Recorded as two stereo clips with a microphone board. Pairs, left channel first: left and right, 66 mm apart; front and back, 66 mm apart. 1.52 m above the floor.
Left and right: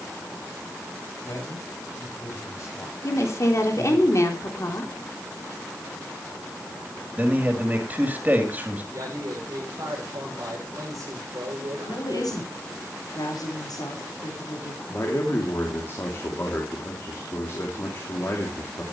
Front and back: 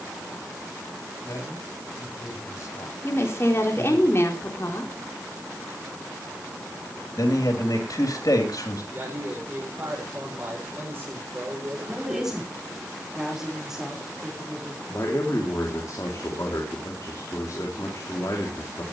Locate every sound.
1.2 s a man speaking: 45° left, 8 m
3.0 s a woman speaking: 50° left, 4 m
7.2 s a man speaking: 25° right, 4 m
8.9 s a man speaking: 120° right, 7 m
11.8 s a woman speaking: 100° left, 5 m
14.9 s a man speaking: 40° left, 3.5 m